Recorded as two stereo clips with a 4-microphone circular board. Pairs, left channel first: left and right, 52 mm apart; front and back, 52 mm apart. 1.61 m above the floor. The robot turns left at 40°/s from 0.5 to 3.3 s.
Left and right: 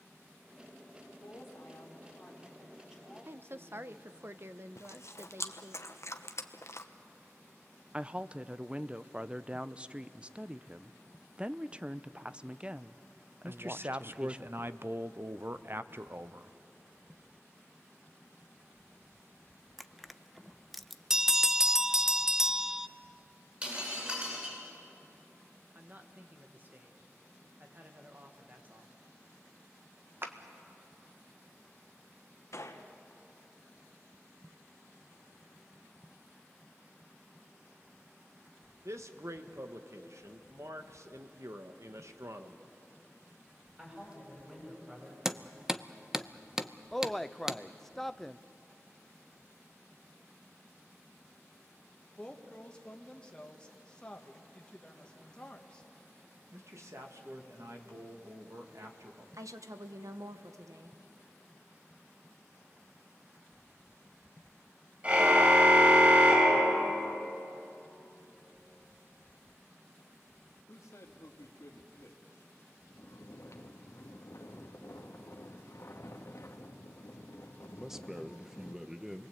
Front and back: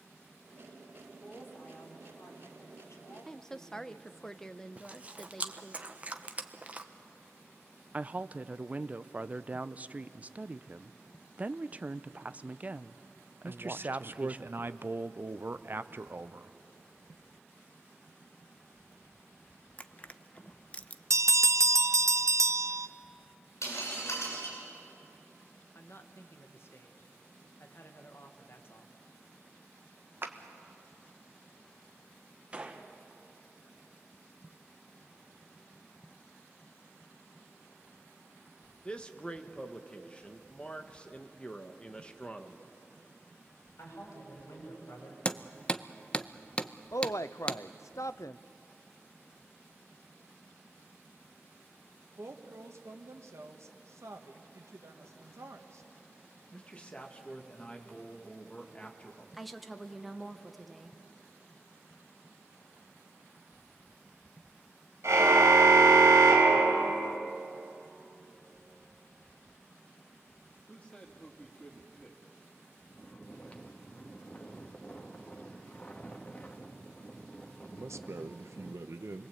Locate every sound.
1.1 s a woman speaking: 65° left, 4 m; by 4.2 s 25° right, 4 m
3.2 s a woman speaking: 75° right, 0.8 m
4.8 s chewing: 120° left, 1.1 m
7.9 s a woman speaking: 145° right, 0.6 m
13.4 s a man speaking: 135° right, 0.8 m
19.8 s crushing: straight ahead, 0.7 m
21.1 s a bell: 170° right, 0.6 m
23.6 s breaking glass: 25° right, 9 m
25.8 s a man speaking: 35° right, 2 m
30.2 s a clap: 135° right, 1.6 m
32.5 s a gunshot: 115° left, 1.8 m
38.9 s a man speaking: 70° right, 1.5 m
43.8 s a woman speaking: 20° right, 7 m
45.2 s hammering: 30° right, 0.7 m
46.9 s a man speaking: 5° left, 0.6 m
52.2 s a woman speaking: 165° left, 1.4 m
56.5 s a man speaking: 65° right, 2.5 m
59.3 s a woman speaking: 90° right, 1.3 m
65.0 s a car horn: 155° right, 4.5 m
70.7 s a man speaking: 75° left, 2.5 m
72.9 s snoring: 65° left, 1.8 m
77.8 s a man speaking: 170° right, 1.1 m